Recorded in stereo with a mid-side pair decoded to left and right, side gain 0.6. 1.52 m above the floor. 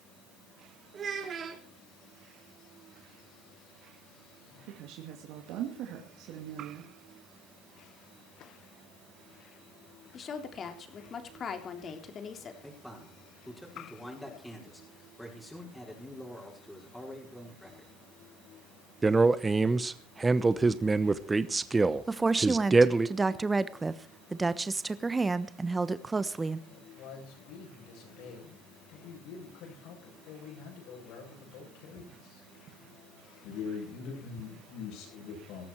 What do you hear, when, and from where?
0.9 s a child speaking: 40° right, 3 m
4.7 s a woman speaking: 70° right, 2.5 m
10.1 s a woman speaking: 40° left, 3.5 m
12.6 s a man speaking: 5° left, 5.5 m
19.0 s a man speaking: 20° right, 0.9 m
22.1 s a woman speaking: 20° right, 1.1 m
26.7 s a man speaking: 70° left, 8.5 m
33.4 s a man speaking: 70° left, 8.5 m